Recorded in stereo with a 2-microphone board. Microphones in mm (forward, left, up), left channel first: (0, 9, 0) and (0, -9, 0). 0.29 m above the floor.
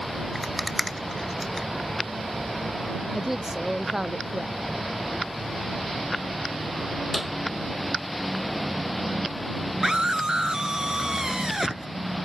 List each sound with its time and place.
0.3 s a rattle: 5° right (ahead or behind)
3.1 s a woman speaking: 25° right (ahead or behind)
7.1 s a clap: 25° right (ahead or behind)
9.8 s a scream: 45° right (ahead or behind)